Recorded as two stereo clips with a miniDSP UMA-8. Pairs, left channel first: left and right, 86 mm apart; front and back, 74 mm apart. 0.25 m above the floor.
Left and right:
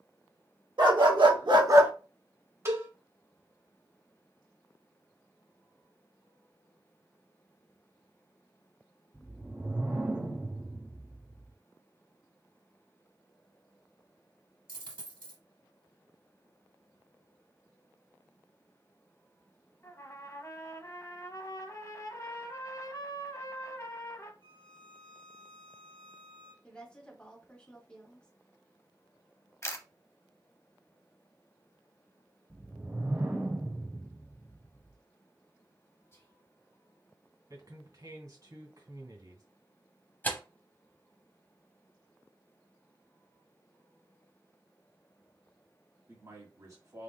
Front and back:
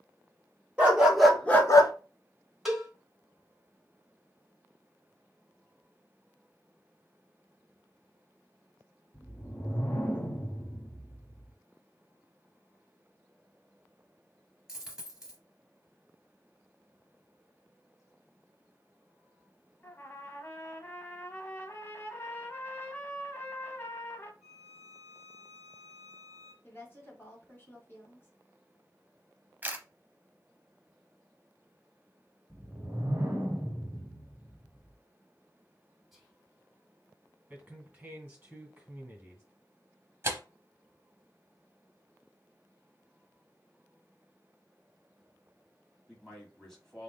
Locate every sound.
0.8 s a dog barking: 105° right, 1.7 m; by 1.9 s 20° right, 0.8 m
2.6 s a cowbell: 90° right, 1.3 m
9.1 s a whoosh: 45° right, 1.1 m
14.7 s a dropped coin: 95° right, 1.8 m
19.8 s a trumpet: 50° left, 0.6 m
24.4 s a violin: 95° right, 1.6 m
26.6 s a woman speaking: 20° left, 1.5 m
29.6 s a camera shutter: 130° left, 0.5 m
32.5 s a whoosh: 135° right, 1.0 m
36.1 s whispering: 100° left, 1.4 m
37.5 s a man speaking: 110° right, 2 m
40.2 s tearing paper: 150° left, 0.7 m
46.1 s a man speaking: 80° right, 1.7 m